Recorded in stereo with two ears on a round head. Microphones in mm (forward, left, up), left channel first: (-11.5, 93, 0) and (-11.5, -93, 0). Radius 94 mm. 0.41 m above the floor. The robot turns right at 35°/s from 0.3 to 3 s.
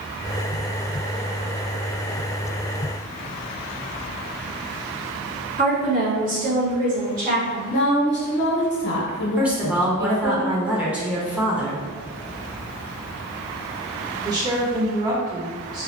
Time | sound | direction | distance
5.6 | a woman speaking | 40° right (ahead or behind) | 1.4 m
7.7 | a woman speaking | 55° left (ahead or behind) | 1.4 m
9.4 | a woman speaking | 5° right (ahead or behind) | 0.8 m
14.2 | a woman speaking | 20° right (ahead or behind) | 0.8 m